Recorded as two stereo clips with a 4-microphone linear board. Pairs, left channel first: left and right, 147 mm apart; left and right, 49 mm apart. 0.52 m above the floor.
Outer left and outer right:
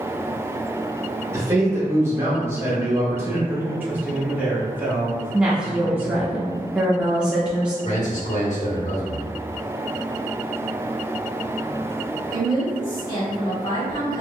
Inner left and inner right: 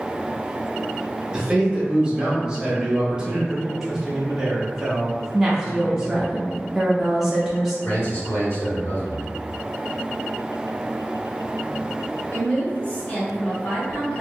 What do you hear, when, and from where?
1.3 s a man speaking: 20° right (ahead or behind), 1.6 m
3.5 s a man speaking: 15° right (ahead or behind), 0.9 m
5.3 s a woman speaking: 5° right (ahead or behind), 0.7 m
7.8 s a man speaking: 55° left (ahead or behind), 1.7 m
12.3 s a woman speaking: 30° left (ahead or behind), 1.8 m